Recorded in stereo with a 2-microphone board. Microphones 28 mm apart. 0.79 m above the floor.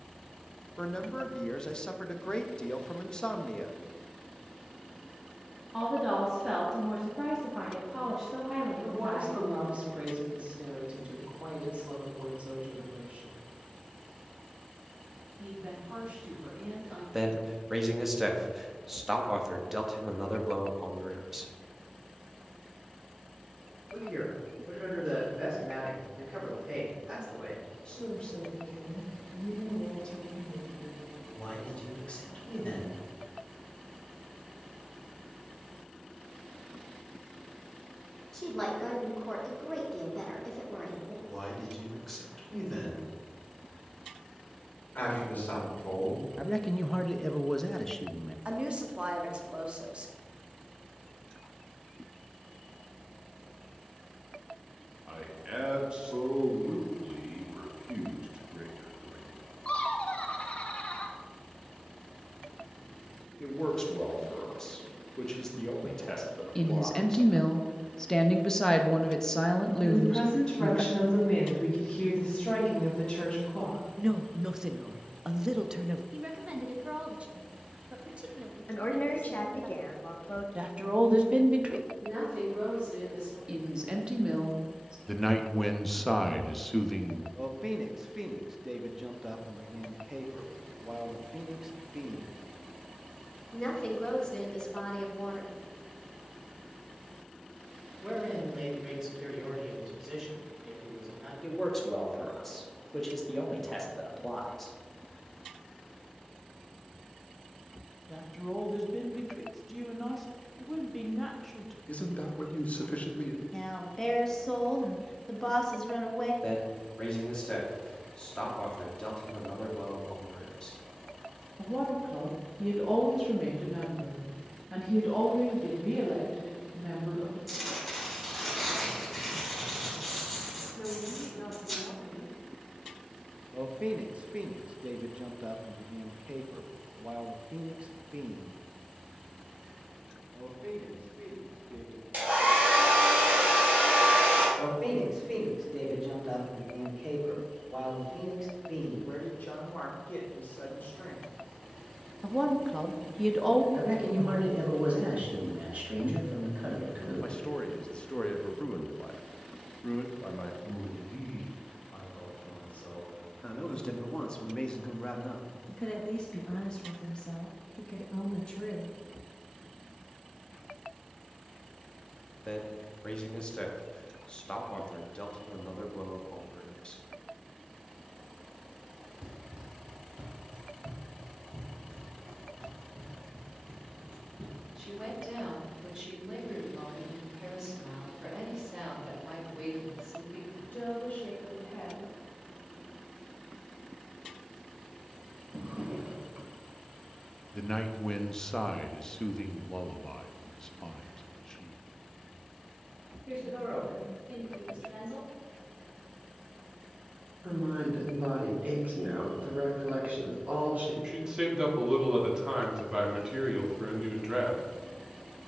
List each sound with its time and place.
0.8 s a man speaking: 30° left (ahead or behind), 0.5 m
5.7 s a woman speaking: 5° right (ahead or behind), 1.2 m
8.8 s a woman speaking: 45° right (ahead or behind), 1.8 m
15.4 s a woman speaking: 45° right (ahead or behind), 1.6 m
17.1 s a man speaking: 10° right (ahead or behind), 0.9 m
23.9 s a man speaking: 30° right (ahead or behind), 2.5 m
27.9 s a woman speaking: 35° left (ahead or behind), 2 m
31.3 s a man speaking: 40° left (ahead or behind), 2 m
38.3 s a woman speaking: 15° left (ahead or behind), 1.2 m
41.2 s a man speaking: 5° left (ahead or behind), 2.5 m
45.0 s a man speaking: 80° left, 2 m
46.4 s a man speaking: 15° left (ahead or behind), 0.5 m
48.5 s a woman speaking: 40° right (ahead or behind), 1.0 m
55.1 s a man speaking: 30° right (ahead or behind), 1.0 m
59.6 s laughter: 45° left (ahead or behind), 0.8 m
63.4 s a man speaking: 20° left (ahead or behind), 1.0 m
66.5 s a woman speaking: 20° left (ahead or behind), 0.6 m
69.8 s a woman speaking: 30° left (ahead or behind), 1.9 m
74.0 s a woman speaking: 20° right (ahead or behind), 0.5 m
76.1 s a woman speaking: 40° right (ahead or behind), 0.8 m
78.7 s a woman speaking: 65° left (ahead or behind), 1.0 m
80.5 s a woman speaking: 40° right (ahead or behind), 0.7 m
82.0 s a woman speaking: 50° right (ahead or behind), 2.0 m
83.5 s a woman speaking: 30° right (ahead or behind), 1.0 m
85.1 s a man speaking: 5° left (ahead or behind), 0.6 m
87.3 s a man speaking: 10° right (ahead or behind), 0.7 m
93.5 s a woman speaking: 30° left (ahead or behind), 1.2 m
98.0 s a man speaking: 20° right (ahead or behind), 2.5 m
101.4 s a man speaking: 10° left (ahead or behind), 1.5 m
108.1 s a woman speaking: centre (ahead or behind), 0.9 m
111.9 s a man speaking: 50° left (ahead or behind), 0.9 m
113.5 s a woman speaking: 15° left (ahead or behind), 1.1 m
116.4 s a man speaking: 30° left (ahead or behind), 2 m
121.6 s a woman speaking: 5° right (ahead or behind), 1.1 m
127.5 s tearing paper: centre (ahead or behind), 3 m
130.8 s a woman speaking: 55° left (ahead or behind), 2 m
133.5 s a man speaking: 40° right (ahead or behind), 0.6 m
140.3 s a man speaking: 55° right (ahead or behind), 2.0 m
142.1 s a hair dryer: 70° right (ahead or behind), 3 m
144.6 s a man speaking: 15° right (ahead or behind), 2.5 m
149.0 s a man speaking: 75° left (ahead or behind), 2.5 m
152.2 s a woman speaking: centre (ahead or behind), 0.8 m
153.7 s a man speaking: 55° right (ahead or behind), 1.8 m
157.2 s a man speaking: 35° left (ahead or behind), 0.7 m
160.6 s a man speaking: 65° left (ahead or behind), 2.5 m
163.4 s a man speaking: 30° left (ahead or behind), 0.9 m
165.7 s a woman speaking: 30° left (ahead or behind), 0.7 m
172.4 s a man speaking: 35° left (ahead or behind), 1.0 m
179.2 s running footsteps: 40° right (ahead or behind), 1.3 m; by 184.6 s 60° right (ahead or behind), 4 m
184.8 s a woman speaking: 20° right (ahead or behind), 3 m
190.7 s a woman speaking: 65° left (ahead or behind), 2.5 m
195.5 s a drawer: 45° right (ahead or behind), 0.8 m
197.5 s a man speaking: 20° left (ahead or behind), 0.5 m
203.3 s a woman speaking: 30° right (ahead or behind), 2.5 m
207.4 s a woman speaking: 65° right (ahead or behind), 2 m
211.0 s a man speaking: 20° right (ahead or behind), 1.4 m